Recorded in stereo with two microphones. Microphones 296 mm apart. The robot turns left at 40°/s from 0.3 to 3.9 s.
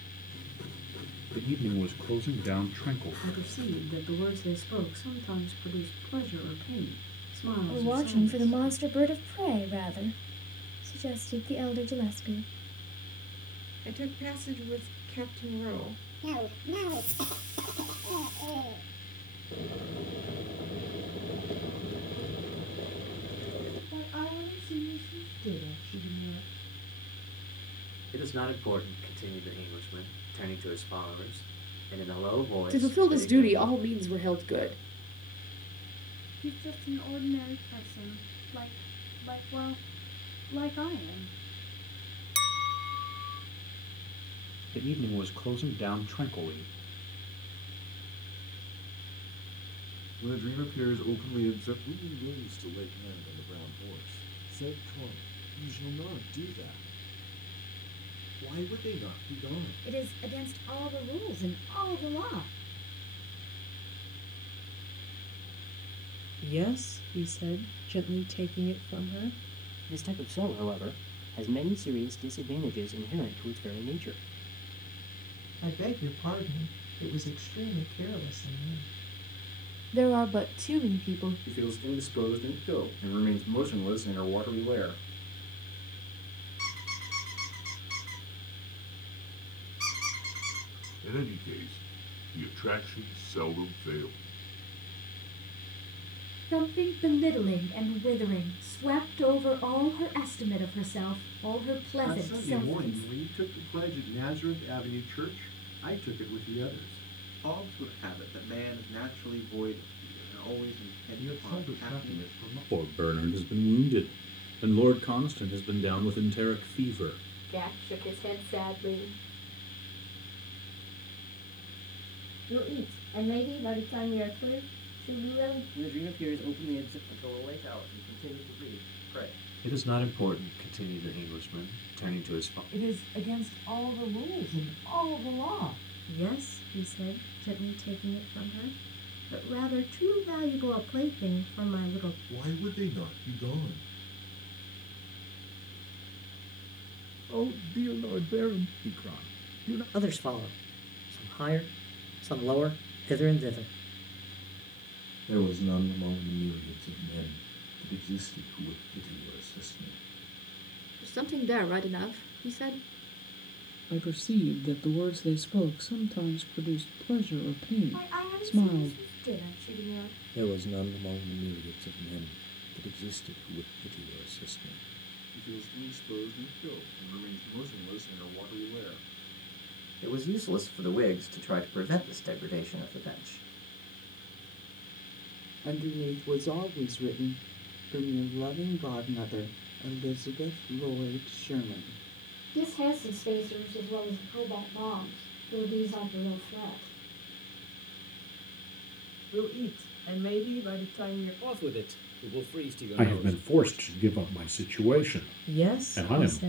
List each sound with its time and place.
1.3 s a man speaking: 160° left, 1.9 m; by 3.1 s 85° left, 1.9 m
3.2 s a woman speaking: 80° left, 6 m; by 8.7 s 55° left (ahead or behind), 6 m
7.7 s a woman speaking: 10° right (ahead or behind), 1.8 m
13.8 s a woman speaking: 30° right (ahead or behind), 1.3 m
16.2 s a cough: 25° right (ahead or behind), 2.5 m
19.5 s boiling: 40° left (ahead or behind), 1.7 m
23.9 s a woman speaking: 50° left (ahead or behind), 4.5 m
28.1 s a man speaking: 40° left (ahead or behind), 6 m
32.7 s a woman speaking: 25° right (ahead or behind), 1.3 m
36.4 s a woman speaking: 50° left (ahead or behind), 7 m
42.4 s a clink: 40° left (ahead or behind), 1.2 m
44.7 s a man speaking: 20° left (ahead or behind), 3 m
50.2 s a man speaking: 60° left (ahead or behind), 4.5 m
51.8 s a man speaking: 60° left (ahead or behind), 3 m
58.4 s a man speaking: 55° left (ahead or behind), 2.5 m
59.9 s a woman speaking: 35° left (ahead or behind), 1.9 m
66.4 s a woman speaking: 25° left (ahead or behind), 2 m
69.9 s a man speaking: centre (ahead or behind), 2.5 m
75.6 s a woman speaking: 70° left (ahead or behind), 3.5 m
79.9 s a woman speaking: centre (ahead or behind), 2 m
81.5 s a man speaking: 45° left (ahead or behind), 6.5 m
86.6 s a squeak: 50° left (ahead or behind), 6.5 m
91.0 s a man speaking: 65° left (ahead or behind), 3.5 m
96.5 s a woman speaking: 40° left (ahead or behind), 2.5 m
102.0 s a man speaking: 45° left (ahead or behind), 10 m
107.4 s a man speaking: 50° left (ahead or behind), 6.5 m
111.2 s a man speaking: 70° left (ahead or behind), 4.5 m
112.7 s a man speaking: 20° right (ahead or behind), 1.3 m
117.5 s a woman speaking: 55° left (ahead or behind), 7.5 m
122.5 s a woman speaking: 60° left (ahead or behind), 5.5 m
125.8 s a man speaking: 10° right (ahead or behind), 1.9 m
127.1 s a man speaking: 55° left (ahead or behind), 5.5 m
129.6 s a man speaking: 60° left (ahead or behind), 3 m
132.7 s a woman speaking: 30° left (ahead or behind), 5 m
136.1 s a woman speaking: 70° left (ahead or behind), 6 m
142.3 s a man speaking: 50° left (ahead or behind), 2.5 m
147.3 s a man speaking: 5° right (ahead or behind), 1.1 m
149.9 s a man speaking: centre (ahead or behind), 1.7 m
155.3 s a man speaking: 50° left (ahead or behind), 5 m
161.0 s a woman speaking: 40° right (ahead or behind), 1.3 m
163.9 s a woman speaking: 20° left (ahead or behind), 1.6 m
167.9 s a woman speaking: 60° left (ahead or behind), 7 m
170.3 s a man speaking: 20° left (ahead or behind), 1.2 m
175.3 s a man speaking: 55° left (ahead or behind), 5 m
180.0 s a man speaking: 45° left (ahead or behind), 4 m
185.6 s a woman speaking: 10° left (ahead or behind), 3 m
192.5 s a woman speaking: 55° left (ahead or behind), 6.5 m
199.3 s a woman speaking: 70° left (ahead or behind), 4.5 m
201.4 s a man speaking: 30° right (ahead or behind), 2 m
203.0 s a man speaking: 5° left (ahead or behind), 1.6 m
205.5 s a woman speaking: 45° left (ahead or behind), 3 m